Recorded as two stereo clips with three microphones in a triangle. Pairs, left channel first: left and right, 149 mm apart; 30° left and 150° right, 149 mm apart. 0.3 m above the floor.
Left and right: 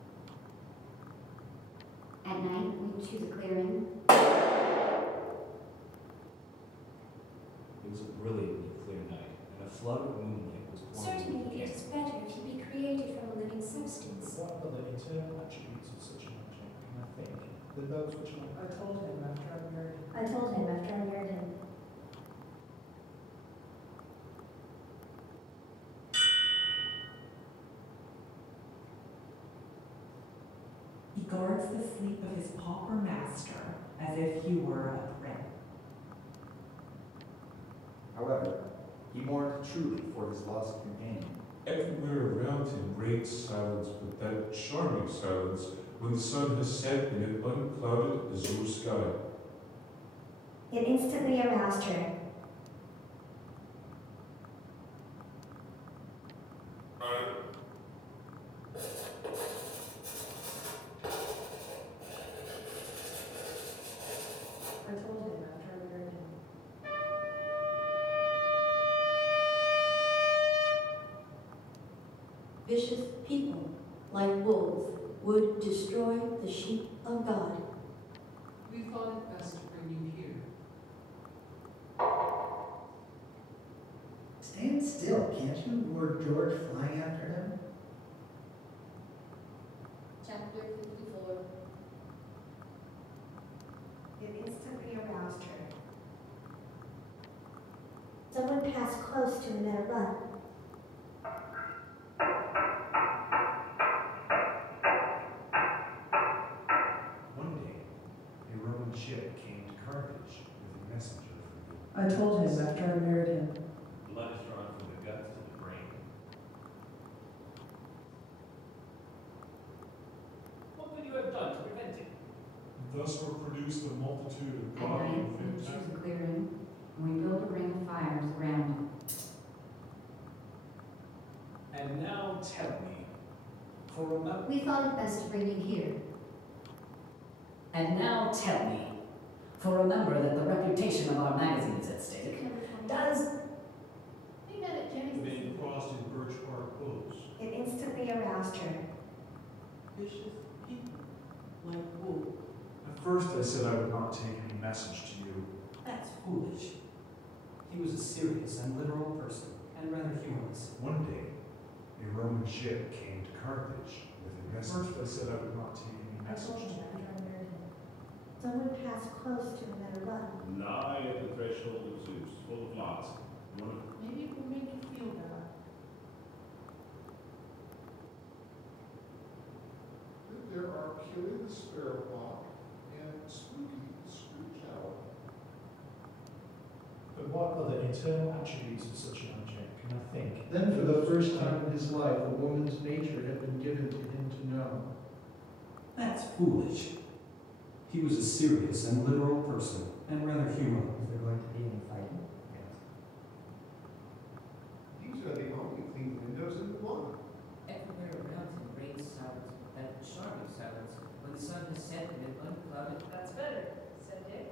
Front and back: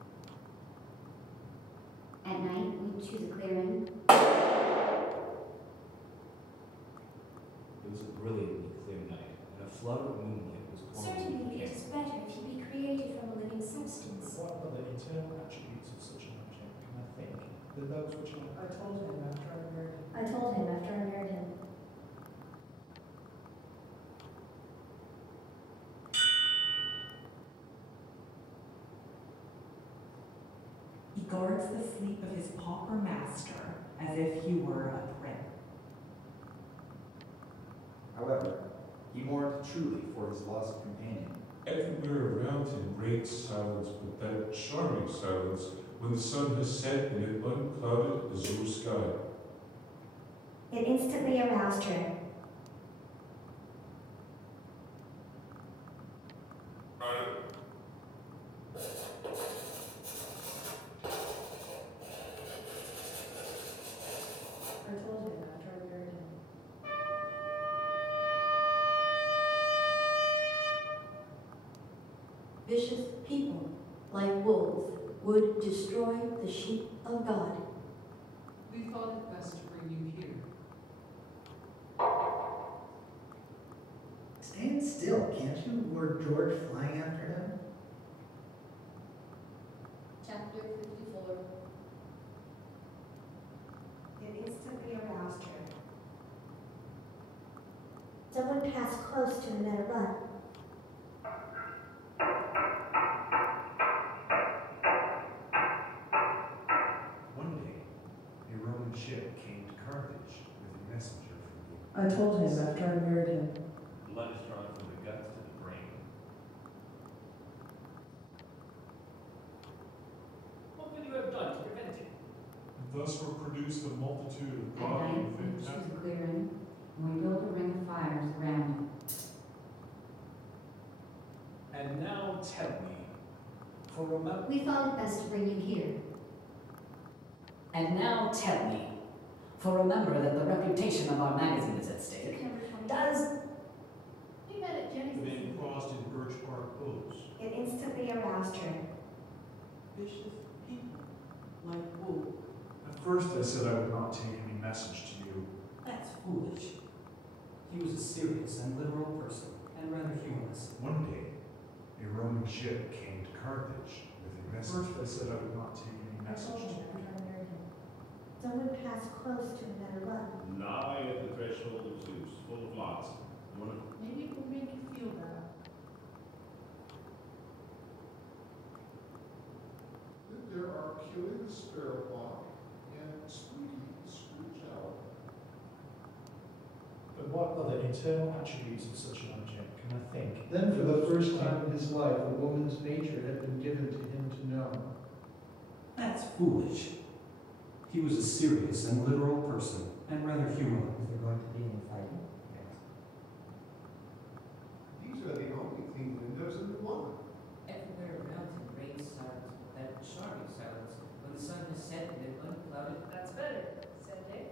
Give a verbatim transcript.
At night, we choose a clearing. It was a brilliantly clear night, and a flood of moonlight was pouring. Certainly, it is better if you be created from a living substance. What are the eternal attributes of such an object, can I think, than those which I... I told him after I married him. I told him after I married him. He guards the sleep of his pauper master as if he were a prince. However, he mourned truly for his lost companion. Everywhere around him reigns silence, but that charming silence when the sun has set in an unclouded azure sky. It instantly aroused her. I told him after I married him. Vicious people, like wolves, would destroy the sheep of God. We thought it best to bring you here. Stand still, can't you, Lord George, flying after him? Chapter fifty-four. It instantly aroused her. Someone passed close to him at a run. One day, a Roman ship came to Carthage with a messenger from me. I told him after I married him. Blood is drawn from the guts to the brain. What would you have done to prevent it? Thus were produced a multitude of godly and fantastic. At night, we choose a clearing, and we build a ring of fires around it. And now tell me, for remember... We thought it best to bring you here. And now tell me, for remember that the reputation of our magazine is at stake. Does... We met at Jenny's. The name crossed in Birch Park Close. It instantly aroused her. Vicious people, like wolves. At first I said I would not take any message to you. That's foolish. He was a serious and literal person, and rather humorous. One day, a Roman ship came to Carthage with a message. At first I said I would not take any message to you. Someone passed close to him at a run. Lie at the threshold of Zeus, full of lots. One of Maybe it will make you feel better. There are Killing the Sparrow Hawk and Spooky the Scrooge Owl. But what other internal attributes of such an object can I think? Then for the first time in his life, a woman's nature had been given to him to know. That's foolish. He was a serious and literal person, and rather humorous. Is there going to be any fighting? Yes. These are the only clean windows in the block. Everywhere around him reigns silence, that charming silence, when the sun has set and it unclouded. That's better, said Dick.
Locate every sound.
2.2 s a woman speaking: 90° left, 1.5 m; by 3.9 s 165° left, 1.2 m
4.1 s a clap: 130° left, 1.4 m
7.8 s a man speaking: 135° left, 1.5 m
10.9 s a woman speaking: 75° left, 2.0 m
14.2 s a man speaking: 105° right, 0.9 m
18.6 s a woman speaking: 140° left, 1.4 m
20.1 s a woman speaking: 115° right, 1.3 m
26.1 s a chime: 110° right, 1.5 m
31.1 s a woman speaking: 45° left, 1.0 m
38.1 s a man speaking: 75° left, 1.4 m
41.7 s a man speaking: 130° left, 1.1 m
48.4 s a snare drum: 100° right, 0.8 m
50.7 s a woman speaking: 90° right, 1.0 m
57.0 s a man speaking: 25° right, 0.9 m
58.7 s writing: 130° right, 1.2 m
64.8 s a woman speaking: 135° left, 1.6 m
66.8 s a trumpet: straight ahead, 0.6 m
72.7 s a woman speaking: 90° left, 1.8 m
78.7 s a woman speaking: 175° right, 1.2 m
82.0 s tapping: 25° left, 0.9 m
84.4 s a man speaking: 85° right, 1.0 m
90.2 s a woman speaking: 65° right, 0.9 m
94.2 s a woman speaking: 145° left, 1.4 m
98.3 s a woman speaking: 125° right, 1.1 m
101.2 s hammering: 25° left, 0.9 m
107.3 s a man speaking: 10° right, 0.9 m
111.9 s a woman speaking: 95° left, 1.2 m
114.1 s a man speaking: 150° right, 1.6 m
120.8 s a man speaking: 120° left, 1.6 m
122.8 s a man speaking: 90° left, 1.5 m
124.8 s a woman speaking: 175° right, 1.0 m
129.1 s scissors: 145° left, 1.4 m
131.7 s a man speaking: 15° right, 1.4 m
134.5 s a woman speaking: 15° left, 1.1 m
137.7 s a man speaking: 65° left, 0.9 m
142.2 s a woman speaking: 95° left, 1.8 m
145.1 s a man speaking: 110° left, 1.7 m
147.4 s a woman speaking: 140° left, 1.1 m
149.9 s a woman speaking: 90° left, 1.4 m
152.8 s a man speaking: 140° left, 1.4 m
155.8 s a man speaking: 10° left, 1.5 m
160.8 s a man speaking: 85° right, 1.0 m
164.5 s a man speaking: 130° right, 1.1 m
166.2 s a woman speaking: 100° left, 1.4 m
168.4 s a woman speaking: 90° right, 0.9 m
170.3 s a man speaking: 65° left, 1.0 m
174.0 s a woman speaking: 5° right, 1.0 m
180.3 s a man speaking: 70° left, 1.8 m
187.1 s a man speaking: 40° left, 1.2 m
190.5 s a man speaking: 160° left, 1.4 m
196.0 s a man speaking: 55° left, 1.2 m
201.0 s a man speaking: 15° left, 1.1 m
205.0 s a man speaking: 65° left, 1.6 m
207.7 s a man speaking: 90° left, 0.9 m
213.1 s a woman speaking: 140° left, 1.8 m